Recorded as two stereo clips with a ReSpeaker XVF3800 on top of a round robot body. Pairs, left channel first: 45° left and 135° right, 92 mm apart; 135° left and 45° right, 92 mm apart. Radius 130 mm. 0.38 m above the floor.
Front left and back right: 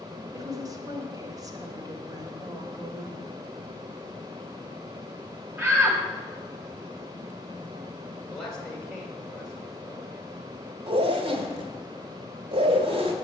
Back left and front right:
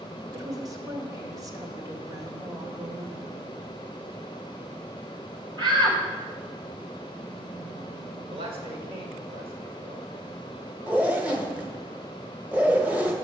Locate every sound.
0.3 s a woman speaking: 90° right, 1.6 m
5.6 s a shout: 70° right, 2.5 m
8.3 s a man speaking: 45° right, 2.5 m
10.9 s a zipper: 120° right, 1.2 m